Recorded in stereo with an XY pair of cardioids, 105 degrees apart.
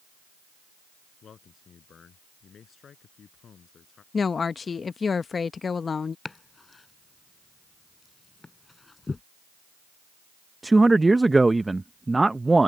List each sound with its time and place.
1.2 s a man speaking: 50° left
4.1 s a woman speaking: 35° left
6.2 s chopping: 25° left
10.6 s a man speaking: 15° right